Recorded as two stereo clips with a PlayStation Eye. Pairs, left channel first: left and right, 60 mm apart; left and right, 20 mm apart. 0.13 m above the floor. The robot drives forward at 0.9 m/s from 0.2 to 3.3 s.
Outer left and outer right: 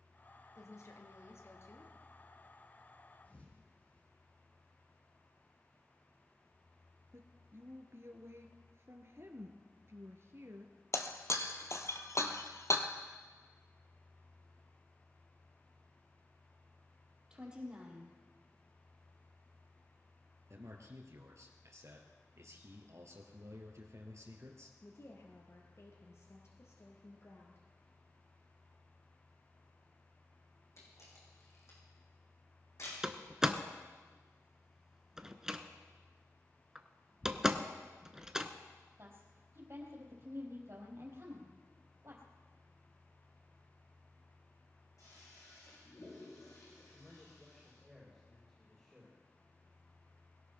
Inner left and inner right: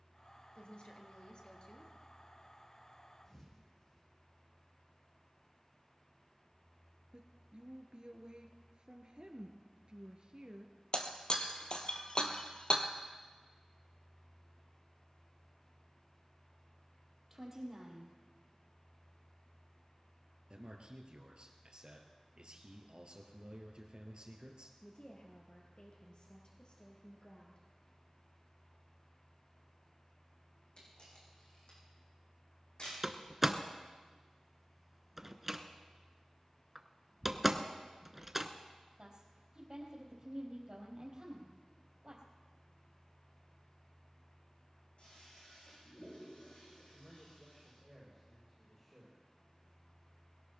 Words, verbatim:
Would mister Emilio so too? But you will be away from him if you are here. Twenty-nine. That Marquis of yours, I said, is he also familiar with your family secrets? Medea, however, bade him step to the stair from the ground. Thus, he benefited the community going and coming. What? Tremendous Russian airs answered assuredly.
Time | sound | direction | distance
0.6 | a woman speaking | 50° left (ahead or behind) | 2.5 m
3.2 | a thud | 25° left (ahead or behind) | 3 m
7.1 | a woman speaking | 50° right (ahead or behind) | 2 m
10.9 | breaking glass | 55° left (ahead or behind) | 1.4 m
17.3 | a woman speaking | 20° right (ahead or behind) | 4.5 m
20.5 | a man speaking | 55° right (ahead or behind) | 3 m
24.8 | a woman speaking | 50° left (ahead or behind) | 3 m
30.8 | a camera shutter | 55° left (ahead or behind) | 6 m
33.0 | a door slam | 10° right (ahead or behind) | 0.9 m
39.0 | a woman speaking | 45° right (ahead or behind) | 4 m
45.0 | a toilet flushing | 70° left (ahead or behind) | 9.5 m
46.8 | a man speaking | centre (ahead or behind) | 7 m